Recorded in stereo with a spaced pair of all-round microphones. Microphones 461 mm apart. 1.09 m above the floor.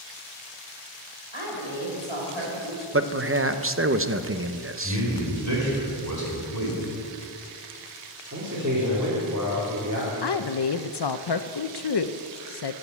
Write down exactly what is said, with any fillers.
But perhaps there was nothing in this. Judy's picture was complete. I believe it's all perfectly true, said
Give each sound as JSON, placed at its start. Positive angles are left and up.
{"t": 1.3, "sound": "a woman speaking", "side_deg": -80, "distance_m": 5.5}
{"t": 2.9, "sound": "a man speaking", "side_deg": -30, "distance_m": 0.7}
{"t": 4.8, "sound": "a man speaking", "side_deg": -40, "distance_m": 4.5}
{"t": 8.3, "sound": "a man speaking", "side_deg": -30, "distance_m": 4.0}
{"t": 10.2, "sound": "a woman speaking", "side_deg": 60, "distance_m": 0.5}